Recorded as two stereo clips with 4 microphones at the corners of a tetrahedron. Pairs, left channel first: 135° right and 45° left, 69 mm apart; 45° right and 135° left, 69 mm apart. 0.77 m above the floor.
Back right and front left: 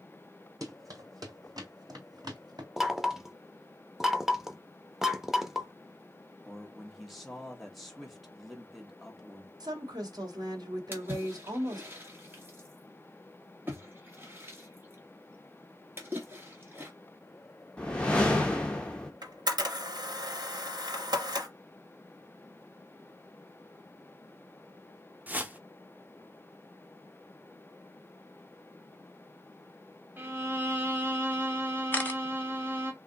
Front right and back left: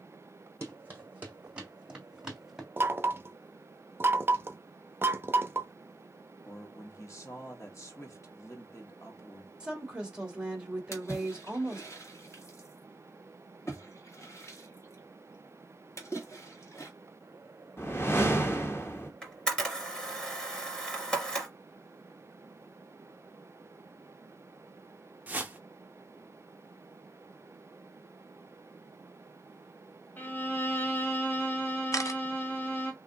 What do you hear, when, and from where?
0.6 s running footsteps: 80° left, 2 m; by 2.7 s 50° left, 3 m
2.8 s knocking: 125° left, 0.6 m
6.5 s a man speaking: 45° right, 1.1 m
9.6 s a woman speaking: 60° left, 2.5 m
10.9 s a splash: 10° right, 1.9 m
17.8 s a whoosh: 70° right, 1.1 m
19.2 s a camera shutter: 35° left, 2 m
25.3 s a whoosh: 90° left, 0.7 m
30.2 s a violin: straight ahead, 1.1 m
31.9 s a camera shutter: 75° right, 1.0 m